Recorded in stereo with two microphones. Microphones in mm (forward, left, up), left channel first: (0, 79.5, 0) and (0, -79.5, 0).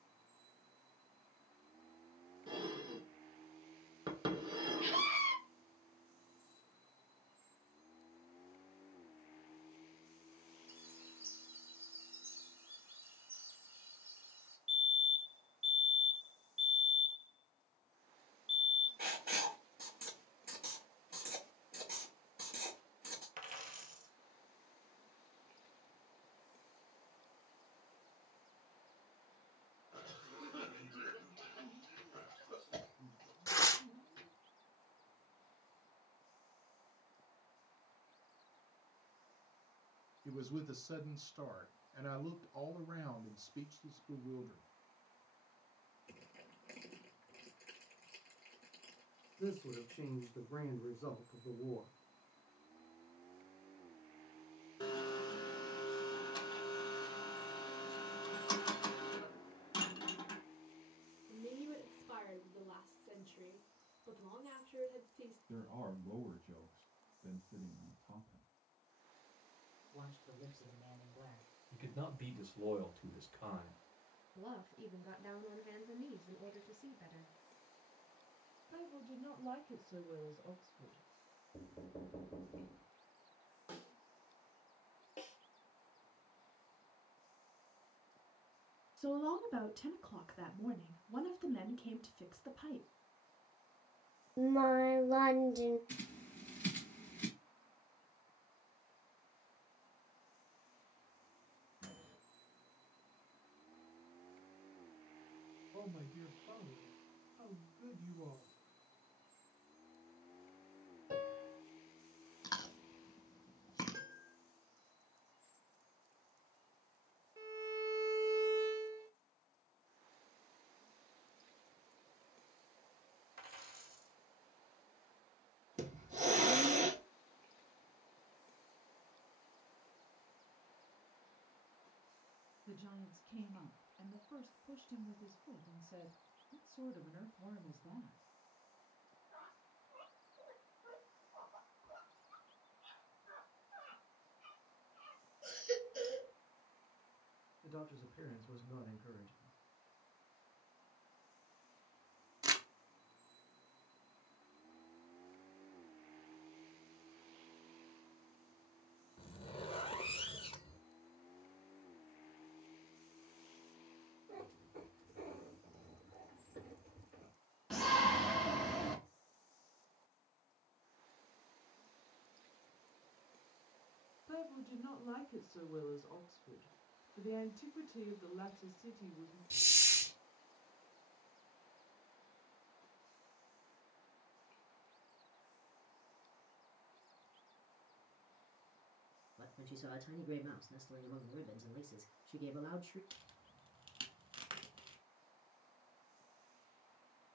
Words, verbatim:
It was with a sudden start, and I looked all around in speechless bewilderment. This would have changed the grand result of the war. The minuet expired with the last century, but long after it had ceased, there are lower jokes than sitting on top of him. Watched the lips of the man in black. He could not be disloyal to his kind. Bluff even got down on hands and knees in order to see better. Oval did not like it so well as Oxford. So along about ten o'clock that morning, one of the men came to fix the pipe. My London. Oh, my dear father, how good you are. The giants came up, and the first pushed him with his foot and said, "What sort of an earthworm is that?" The doctor's appearance was not encouraging. Oval did not like it so well as Oxford, for the antiquity of the latter city was... But when she saw a tiny grey mouse nestling among the ribbons and laces, she gave a loud shriek.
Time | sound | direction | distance
2.5 | dishes clattering | 30° right (ahead or behind) | 1.2 m
4.8 | a scream | 45° right (ahead or behind) | 2.5 m
10.7 | a bird | 15° right (ahead or behind) | 0.7 m
14.7 | a fire alarm | 5° right (ahead or behind) | 2.5 m
19.0 | writing | 80° right | 2.5 m
23.4 | a dropped coin | 65° right (ahead or behind) | 1.2 m
29.9 | a cough | 30° right (ahead or behind) | 1.4 m
33.5 | tearing paper | 20° left (ahead or behind) | 0.6 m
40.2 | a man speaking | 25° right (ahead or behind) | 1.1 m
46.1 | crushing | 80° right | 2 m
49.4 | a man speaking | 20° left (ahead or behind) | 1.2 m
54.8 | a blender | 30° left (ahead or behind) | 0.7 m
61.3 | a woman speaking | 40° right (ahead or behind) | 2.5 m
65.5 | a man speaking | 65° right (ahead or behind) | 3 m
69.9 | a man speaking | 55° right (ahead or behind) | 2.5 m
71.7 | a man speaking | 65° right (ahead or behind) | 2.5 m
74.3 | a woman speaking | 25° right (ahead or behind) | 2 m
78.7 | a woman speaking | 60° right (ahead or behind) | 2.5 m
81.5 | knocking | 15° left (ahead or behind) | 1.2 m
83.7 | a snare drum | 10° right (ahead or behind) | 1.7 m
85.2 | a snare drum | 50° left (ahead or behind) | 0.8 m
89.0 | a woman speaking | centre (ahead or behind) | 1.2 m
94.4 | singing | 25° right (ahead or behind) | 0.6 m
95.9 | a bird | 10° left (ahead or behind) | 1.5 m
101.8 | a microwave | 10° right (ahead or behind) | 1.4 m
105.7 | a man speaking | 70° right (ahead or behind) | 3 m
111.1 | a piano | 65° right (ahead or behind) | 3 m
112.4 | chewing | 25° left (ahead or behind) | 0.6 m
113.9 | a piano | 20° right (ahead or behind) | 0.8 m
117.4 | a violin | 25° right (ahead or behind) | 0.7 m
123.4 | a dropped coin | 75° right (ahead or behind) | 3 m
125.8 | a hiss | 55° right (ahead or behind) | 0.7 m
132.7 | a woman speaking | 15° right (ahead or behind) | 1.1 m
139.3 | a squeak | 50° right (ahead or behind) | 2 m
145.4 | a baby crying | 60° right (ahead or behind) | 1.8 m
147.6 | a man speaking | 20° left (ahead or behind) | 1.2 m
152.4 | crumpling | 25° right (ahead or behind) | 0.6 m
159.2 | a zipper | 35° left (ahead or behind) | 0.5 m
164.3 | a cat meowing | 85° right | 2.5 m
167.7 | a shout | centre (ahead or behind) | 1.1 m
174.3 | a woman speaking | 20° left (ahead or behind) | 1.2 m
179.5 | a hiss | 15° right (ahead or behind) | 0.6 m
189.4 | a man speaking | 35° right (ahead or behind) | 2.5 m
193.1 | a crack | 35° right (ahead or behind) | 0.8 m